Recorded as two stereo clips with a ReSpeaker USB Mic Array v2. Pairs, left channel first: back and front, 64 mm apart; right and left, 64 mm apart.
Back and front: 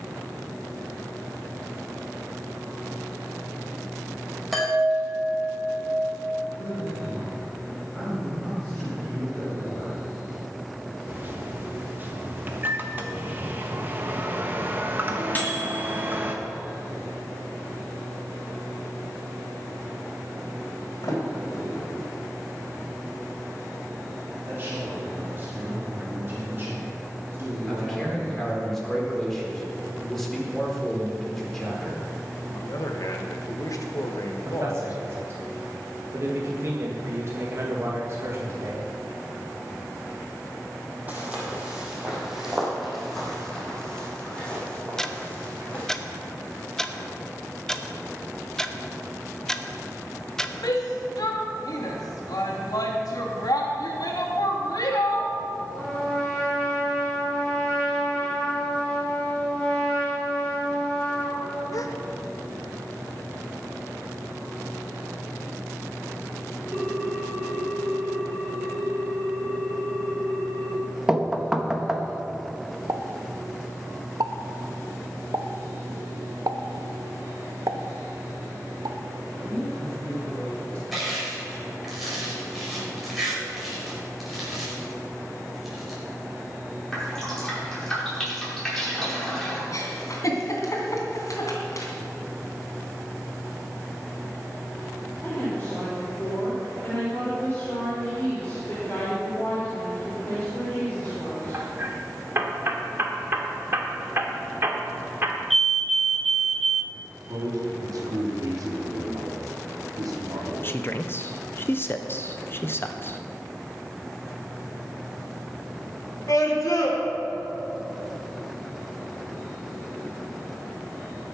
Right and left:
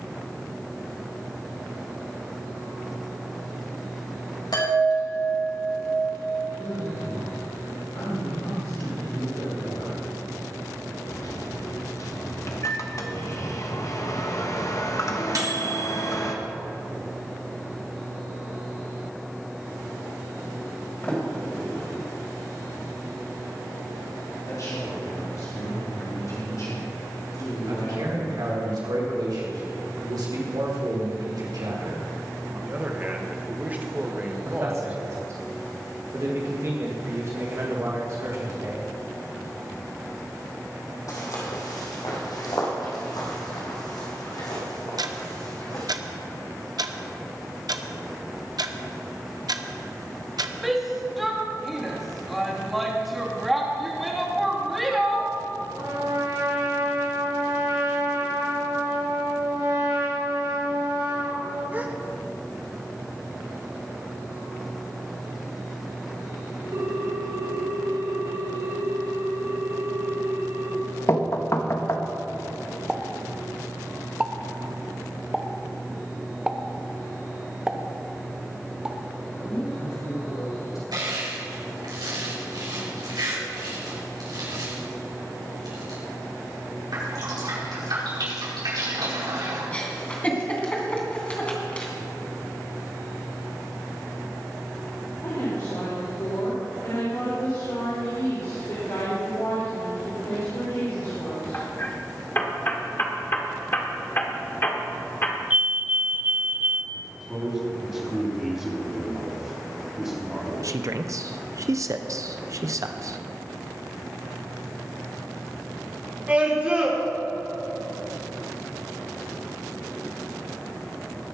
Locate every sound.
4.5 s a chime: 90° right, 5.5 m
6.6 s a man speaking: 100° right, 6 m
11.1 s a microwave: 55° right, 1.3 m
15.3 s a microwave: 120° left, 2.5 m
21.0 s a sliding door: 160° right, 3.5 m
24.5 s a man speaking: 55° right, 4 m
27.7 s a man speaking: 95° left, 4 m
32.5 s a man speaking: 155° left, 1.6 m
34.5 s a man speaking: 45° left, 1.8 m
41.1 s footsteps: 65° right, 4 m; by 45.8 s 115° right, 6 m
45.0 s ticking: 100° left, 0.8 m
50.6 s a shout: straight behind, 3 m
55.8 s a trumpet: 105° left, 4.5 m
61.7 s a gasp: 155° left, 0.9 m
66.7 s a ringtone: 65° left, 4 m
71.1 s knocking: 75° right, 1.0 m
72.9 s a pop: 10° left, 0.9 m
79.3 s a woman speaking: 105° right, 6 m
80.9 s crushing: 90° left, 5 m
86.9 s dripping: 100° left, 5 m
89.7 s a giggle: 160° right, 3 m
95.2 s a woman speaking: 120° right, 4.5 m
101.5 s hammering: 40° right, 1.7 m
105.5 s a fire alarm: 95° left, 0.6 m
106.9 s a man speaking: 5° left, 3 m
110.6 s a man speaking: 125° left, 0.8 m
116.3 s a scream: 160° left, 3.5 m